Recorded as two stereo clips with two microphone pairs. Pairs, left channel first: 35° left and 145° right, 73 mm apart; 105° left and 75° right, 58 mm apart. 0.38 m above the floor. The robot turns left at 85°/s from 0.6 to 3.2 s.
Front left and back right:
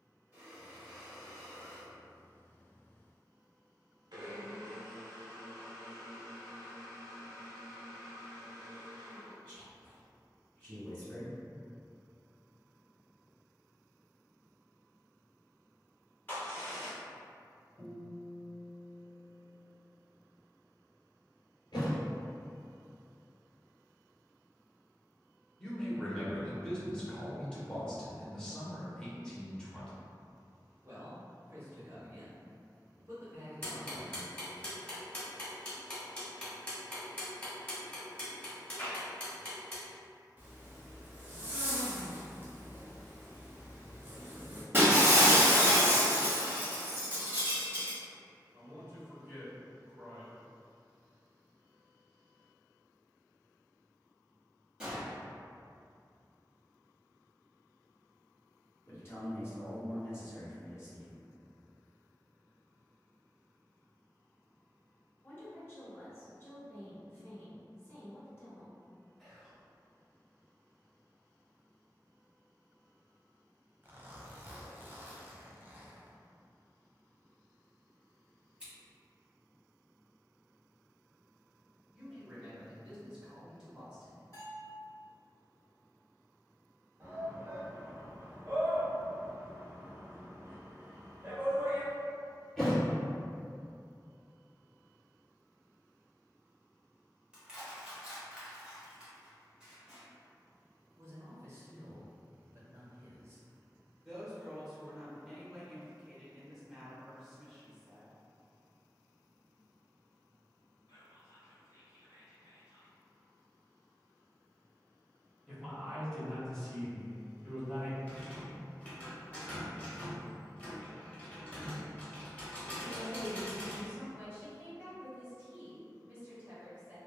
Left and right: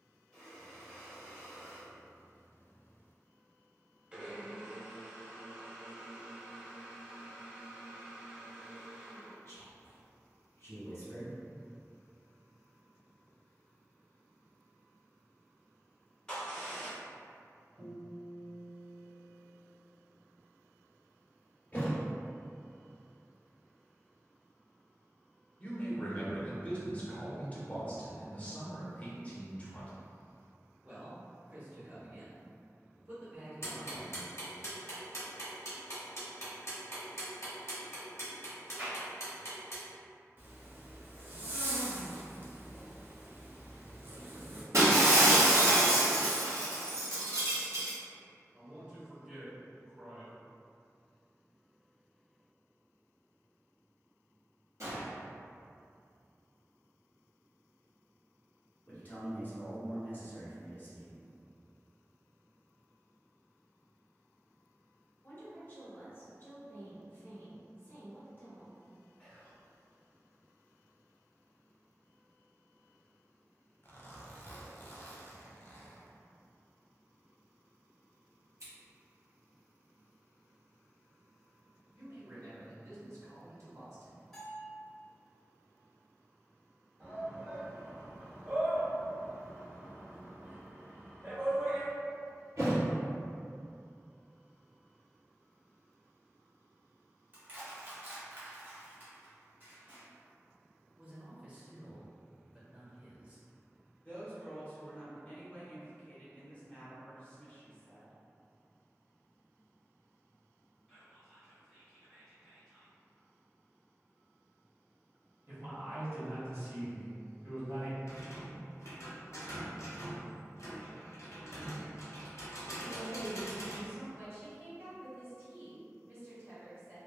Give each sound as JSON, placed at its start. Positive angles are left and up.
{"t": 0.3, "sound": "breathing", "azimuth_deg": 175, "distance_m": 1.9}
{"t": 4.1, "sound": "a blender", "azimuth_deg": -145, "distance_m": 0.7}
{"t": 9.4, "sound": "a man speaking", "azimuth_deg": 100, "distance_m": 1.5}
{"t": 16.3, "sound": "a crack", "azimuth_deg": 45, "distance_m": 1.5}
{"t": 17.8, "sound": "a guitar", "azimuth_deg": -5, "distance_m": 1.3}
{"t": 21.7, "sound": "a thud", "azimuth_deg": 45, "distance_m": 1.2}
{"t": 25.6, "sound": "a man speaking", "azimuth_deg": 100, "distance_m": 0.8}
{"t": 30.8, "sound": "a man speaking", "azimuth_deg": -110, "distance_m": 1.3}
{"t": 33.6, "sound": "ticking", "azimuth_deg": 100, "distance_m": 1.3}
{"t": 38.8, "sound": "a clap", "azimuth_deg": -15, "distance_m": 1.0}
{"t": 40.4, "sound": "a zipper", "azimuth_deg": -95, "distance_m": 0.7}
{"t": 44.7, "sound": "breaking glass", "azimuth_deg": -90, "distance_m": 0.9}
{"t": 48.5, "sound": "a man speaking", "azimuth_deg": -130, "distance_m": 1.4}
{"t": 54.8, "sound": "a gunshot", "azimuth_deg": -70, "distance_m": 1.5}
{"t": 58.9, "sound": "a man speaking", "azimuth_deg": 65, "distance_m": 1.3}
{"t": 65.2, "sound": "a woman speaking", "azimuth_deg": 75, "distance_m": 1.3}
{"t": 69.2, "sound": "whispering", "azimuth_deg": 125, "distance_m": 1.1}
{"t": 73.8, "sound": "a zipper", "azimuth_deg": 155, "distance_m": 0.7}
{"t": 78.6, "sound": "scissors", "azimuth_deg": -70, "distance_m": 1.3}
{"t": 81.9, "sound": "a man speaking", "azimuth_deg": -65, "distance_m": 1.8}
{"t": 84.3, "sound": "a bell", "azimuth_deg": 25, "distance_m": 1.5}
{"t": 87.0, "sound": "a shout", "azimuth_deg": -105, "distance_m": 1.2}
{"t": 92.6, "sound": "a thud", "azimuth_deg": -50, "distance_m": 1.7}
{"t": 97.3, "sound": "crushing", "azimuth_deg": -75, "distance_m": 1.0}
{"t": 101.0, "sound": "a man speaking", "azimuth_deg": -130, "distance_m": 1.0}
{"t": 104.0, "sound": "a woman speaking", "azimuth_deg": 130, "distance_m": 0.8}
{"t": 110.9, "sound": "whispering", "azimuth_deg": 25, "distance_m": 2.0}
{"t": 115.5, "sound": "a man speaking", "azimuth_deg": -50, "distance_m": 1.9}
{"t": 118.1, "sound": "a rattle", "azimuth_deg": 105, "distance_m": 0.7}
{"t": 122.8, "sound": "a woman speaking", "azimuth_deg": 80, "distance_m": 1.0}
{"t": 124.1, "sound": "a woman speaking", "azimuth_deg": -90, "distance_m": 1.3}